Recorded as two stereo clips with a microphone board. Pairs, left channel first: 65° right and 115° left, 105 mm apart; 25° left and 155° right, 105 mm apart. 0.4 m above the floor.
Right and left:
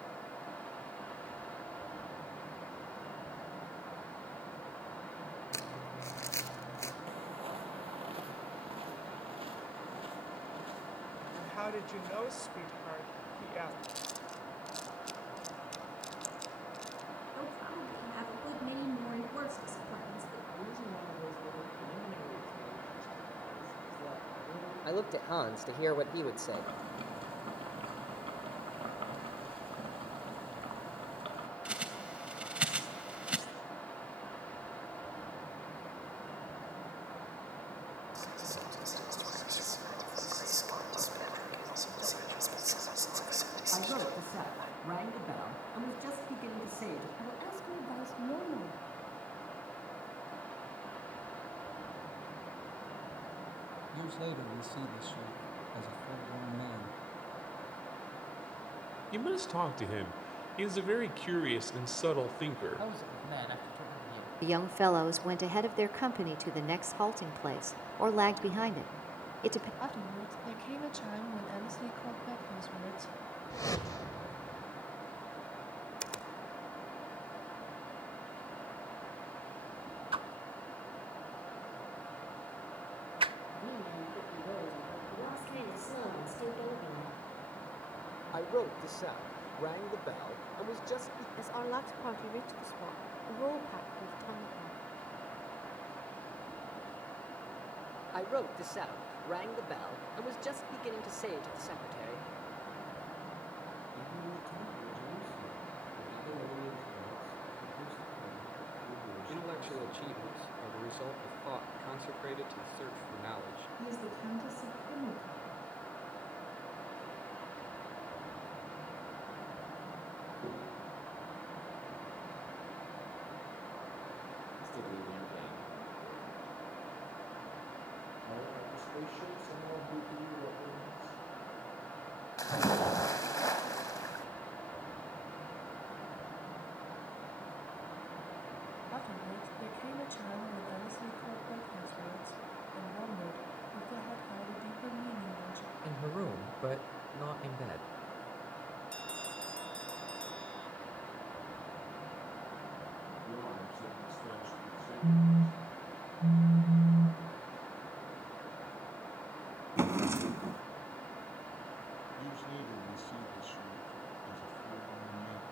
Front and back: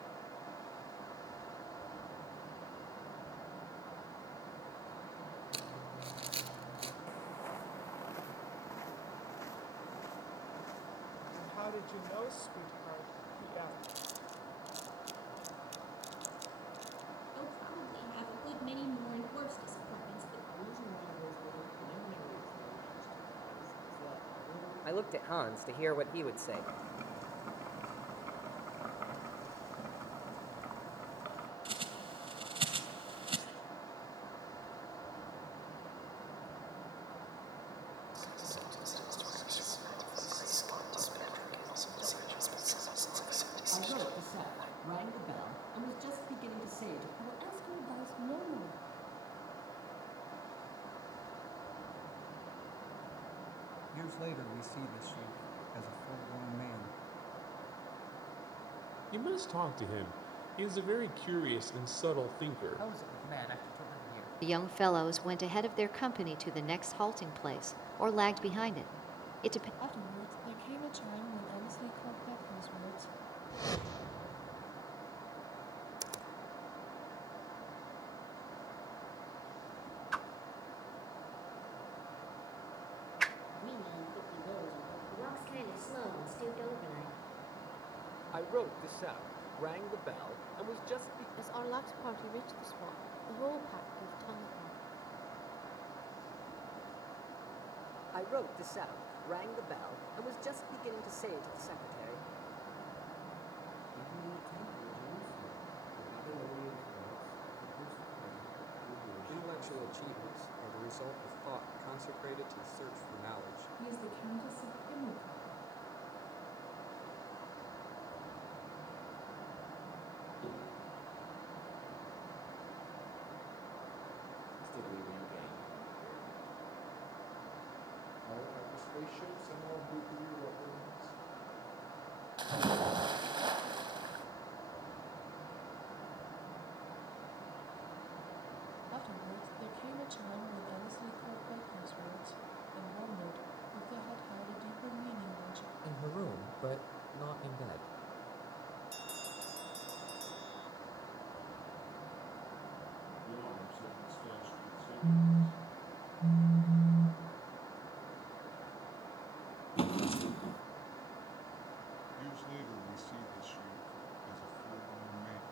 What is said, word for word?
How did you know, sweetheart? He asked. They'll probably have a good many more worse disappointments than usual. I looked at Hans to hear what he would say. Rang the bell and was just beginning to say I will ask your advice no more. Years later, we see this street as a full-grown man. You must talk to him. He is a very curious and subtle thinker. How is it with man after two hundred years? The young fellows went ahead of their company to the next halting place, or lagged behind it. It depended. Afterwards, there came a time when Annesley called back these words. I wrote this out, rang the bell, and was just... As our last party reached the spot, the whole pack gave tongue apart. I wrote this out, rang the bell, and was just beginning to say to the secretary. Intellectual achievements are the result of thought consecrated to the search for knowledge. He is the Countess of Pimlico. Afterwards, there came a time when Annesley called back these words and wondered if they had had a deeper meaning than she... In her room, but not in bed.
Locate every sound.
5.5 s crumpling: 130° right, 1.5 m
7.1 s footsteps: 90° left, 1.4 m; by 12.3 s 80° left, 4.5 m
11.3 s a woman speaking: 15° left, 1.6 m
13.8 s chewing: 150° right, 1.2 m
17.4 s a woman speaking: 45° left, 4 m
20.5 s a woman speaking: 10° left, 8 m
24.9 s a man speaking: 40° right, 1.3 m
26.5 s boiling: 140° left, 4 m
31.6 s a bird: 170° right, 2.5 m
38.1 s whispering: 160° left, 1.2 m
43.7 s a man speaking: straight behind, 4 m
47.2 s a woman speaking: 120° right, 2.5 m
53.9 s a man speaking: 85° left, 2.0 m
59.1 s a man speaking: 150° right, 1.8 m
62.8 s a man speaking: 75° left, 3 m
64.4 s a woman speaking: 95° left, 0.9 m
69.8 s a woman speaking: 15° left, 2.5 m
73.5 s a whoosh: 20° right, 2.5 m
76.0 s a finger snap: 145° right, 1.1 m
80.1 s a whoosh: 110° left, 0.7 m
83.5 s a woman speaking: straight ahead, 7.5 m
85.1 s a woman speaking: 60° right, 10 m
88.3 s a man speaking: 90° right, 1.1 m
91.4 s a woman speaking: 15° right, 1.2 m
98.1 s a man speaking: 170° right, 1.1 m
104.0 s a man speaking: 135° left, 8 m
109.3 s a man speaking: 175° left, 1.4 m
113.8 s a woman speaking: 55° left, 8.5 m
120.4 s a piano: 50° left, 5 m
124.6 s a man speaking: 90° right, 9 m
128.2 s a man speaking: 110° left, 10 m
132.4 s a splash: 125° right, 3 m
138.9 s a woman speaking: 135° right, 3 m
145.8 s a man speaking: 30° left, 2 m
148.9 s a bell: 150° right, 2.5 m
153.2 s a man speaking: 10° left, 5.5 m
155.0 s a phone buzzing: 110° left, 1.6 m
159.8 s a drawer: 45° left, 0.8 m
162.2 s a man speaking: 70° right, 2.5 m